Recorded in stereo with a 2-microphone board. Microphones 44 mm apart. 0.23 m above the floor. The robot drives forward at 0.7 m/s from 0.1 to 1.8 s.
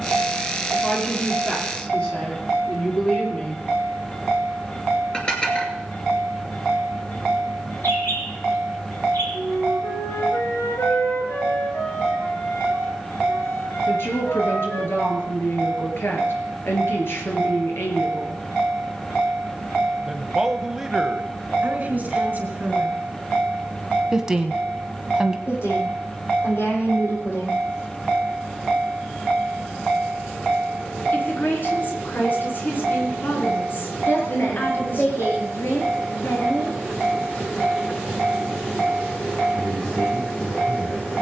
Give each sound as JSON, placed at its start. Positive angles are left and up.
{"t": 0.7, "sound": "a woman speaking", "side_deg": 35, "distance_m": 5.0}
{"t": 5.1, "sound": "dishes clattering", "side_deg": 20, "distance_m": 2.5}
{"t": 7.8, "sound": "a bird", "side_deg": 55, "distance_m": 3.5}
{"t": 9.3, "sound": "a flute", "side_deg": 70, "distance_m": 3.0}
{"t": 13.9, "sound": "a woman speaking", "side_deg": 60, "distance_m": 3.5}
{"t": 20.1, "sound": "a man speaking", "side_deg": -10, "distance_m": 1.0}
{"t": 21.6, "sound": "a woman speaking", "side_deg": -40, "distance_m": 4.0}
{"t": 24.1, "sound": "a woman speaking", "side_deg": -15, "distance_m": 1.3}
{"t": 25.5, "sound": "a woman speaking", "side_deg": 70, "distance_m": 7.5}
{"t": 31.1, "sound": "a woman speaking", "side_deg": 45, "distance_m": 3.5}
{"t": 34.1, "sound": "a woman speaking", "side_deg": 65, "distance_m": 4.0}
{"t": 39.6, "sound": "a man speaking", "side_deg": 20, "distance_m": 7.0}